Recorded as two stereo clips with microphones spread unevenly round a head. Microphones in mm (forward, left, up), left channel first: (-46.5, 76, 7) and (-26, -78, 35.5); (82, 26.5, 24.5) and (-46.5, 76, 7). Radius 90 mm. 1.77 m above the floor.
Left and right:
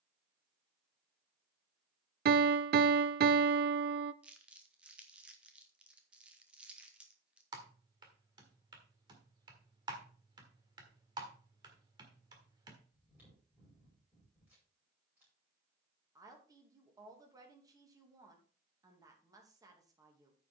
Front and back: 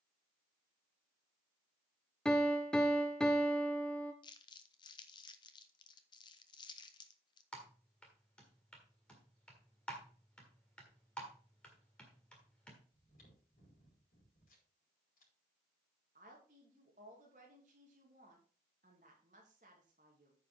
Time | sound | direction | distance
2.2 | a piano | 105° right | 0.5 m
4.2 | crumpling | 20° right | 0.7 m
7.5 | typing on a keyboard | 90° right | 1.6 m
12.9 | chewing | 5° right | 5 m
16.1 | a woman speaking | 150° right | 2.5 m